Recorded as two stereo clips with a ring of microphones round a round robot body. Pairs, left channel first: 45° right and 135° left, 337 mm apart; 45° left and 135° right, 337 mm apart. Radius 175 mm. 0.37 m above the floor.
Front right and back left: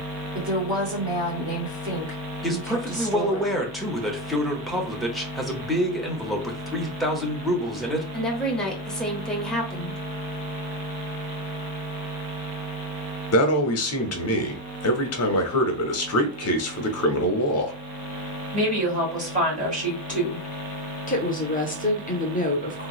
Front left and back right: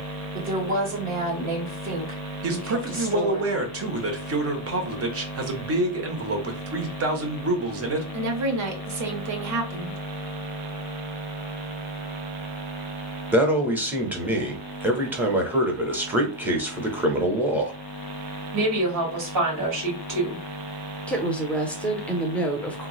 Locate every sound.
0.3 s a woman speaking: 170° left, 2 m
2.4 s a man speaking: 135° right, 1.0 m
8.1 s a woman speaking: 130° right, 1.1 m
13.3 s a man speaking: 55° right, 1.0 m
18.5 s a woman speaking: 160° right, 2.5 m
21.1 s a woman speaking: 35° right, 0.9 m